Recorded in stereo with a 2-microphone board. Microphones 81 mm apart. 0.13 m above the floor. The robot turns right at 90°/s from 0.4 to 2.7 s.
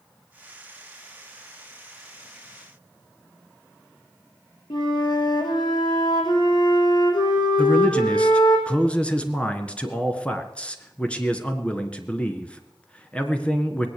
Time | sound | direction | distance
4.7 | a flute | 60° left (ahead or behind) | 3 m
7.6 | a man speaking | 15° left (ahead or behind) | 1.5 m